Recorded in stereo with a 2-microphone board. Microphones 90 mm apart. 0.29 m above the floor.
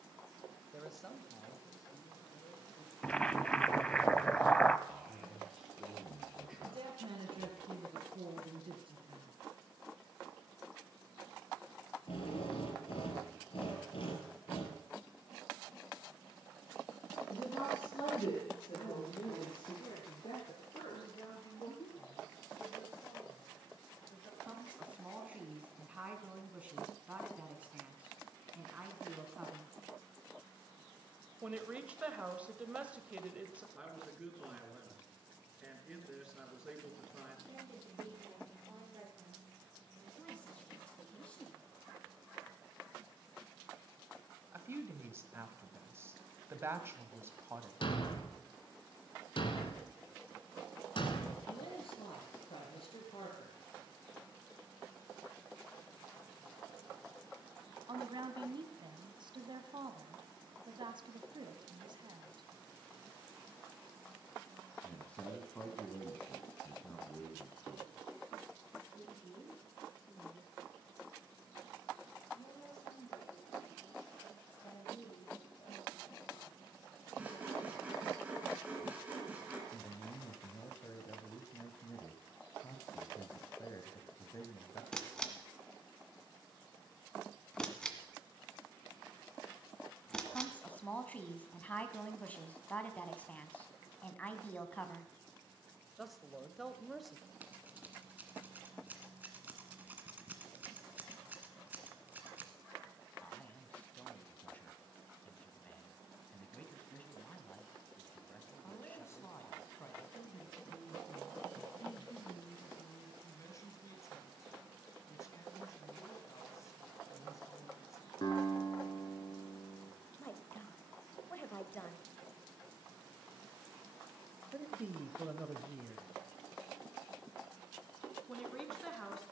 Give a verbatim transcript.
There is sometimes deaf managers feel cold and distant. It is not splendid that will really severe to death at first down to the clump of small trees and high-growing bushes dotted that expanse, an ideal southern. When it reached the house, it domesticated its... I was a good violinist, and in this I was able to find... A few days after this, the bachelor was potted. This house by Mister Parker. On the ground beneath them stood their father, the vascular fluid in his hand. A satisfied relationship does not wait its turn. Did you? Never attended the church, but I knew that it owned the farms. In the name of the Military Revolutionary Committee, Trotsky has declared its provisional government. Small trees and high-growing bushes dotted that expanse, an ideal cover. Thus the Lord dealt mercifully. I am Stone Crusher, answered the man, and the greatest vision of my life is to wrestle with Shepard Fawn. Nothing to do with me. Keep the news according to convention-free terms, which ends in your house in his own basement. My God, what have I done? Let it be for another year. When it reached the house,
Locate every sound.
0.7 s a man speaking: 20° right (ahead or behind), 1.0 m; by 2.9 s 55° left (ahead or behind), 3.5 m
3.0 s boiling: 10° left (ahead or behind), 0.6 m
4.9 s a man speaking: 5° right (ahead or behind), 6.5 m
6.6 s a woman speaking: 70° right (ahead or behind), 3.5 m
12.1 s a drill: 80° left, 3.5 m
17.3 s a woman speaking: 60° left (ahead or behind), 5.5 m
18.7 s a woman speaking: 70° left (ahead or behind), 4 m
20.9 s a woman speaking: 50° left (ahead or behind), 5 m
24.4 s a woman speaking: 15° right (ahead or behind), 3.5 m
31.4 s a woman speaking: 15° right (ahead or behind), 1.5 m
33.8 s a man speaking: 10° right (ahead or behind), 4.5 m
37.5 s a woman speaking: 40° right (ahead or behind), 7 m
40.2 s a woman speaking: 10° left (ahead or behind), 5 m
44.5 s a woman speaking: 25° right (ahead or behind), 1.6 m
47.8 s a thud: 65° left (ahead or behind), 1.7 m
51.5 s a man speaking: 80° left, 5.5 m
57.9 s a woman speaking: 60° right (ahead or behind), 1.8 m
64.8 s a man speaking: 15° left (ahead or behind), 2 m
68.9 s a woman speaking: 15° left (ahead or behind), 8.5 m
72.3 s a woman speaking: 45° left (ahead or behind), 6.5 m
77.2 s sawing: 15° right (ahead or behind), 4 m
79.7 s a man speaking: 40° left (ahead or behind), 1.7 m
84.9 s a camera shutter: 10° left (ahead or behind), 1.9 m
90.3 s a woman speaking: 15° left (ahead or behind), 1.8 m
96.0 s a man speaking: centre (ahead or behind), 1.0 m
97.4 s scissors: 20° right (ahead or behind), 1.8 m
103.2 s a man speaking: 15° left (ahead or behind), 1.9 m
108.6 s a man speaking: 30° left (ahead or behind), 2.5 m
110.2 s a woman speaking: 60° left (ahead or behind), 2 m
113.2 s a man speaking: 35° left (ahead or behind), 2.5 m
118.2 s a guitar: 50° left (ahead or behind), 2.5 m
120.2 s a woman speaking: 25° left (ahead or behind), 1.4 m
124.5 s a man speaking: 15° right (ahead or behind), 1.2 m
128.3 s a woman speaking: 5° left (ahead or behind), 3.5 m